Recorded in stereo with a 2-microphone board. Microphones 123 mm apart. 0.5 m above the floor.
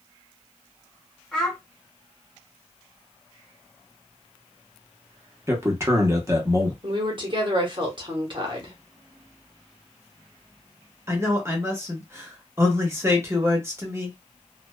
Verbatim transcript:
Shepard turned at that moment. When we were together, I felt tongue-tied. I know I mustn't only say two words to me,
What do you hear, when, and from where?
1.3 s a child speaking: 5° left (ahead or behind), 1.4 m
5.5 s a man speaking: 20° right (ahead or behind), 0.7 m
6.8 s a woman speaking: 40° right (ahead or behind), 1.0 m
11.1 s a man speaking: 20° right (ahead or behind), 0.9 m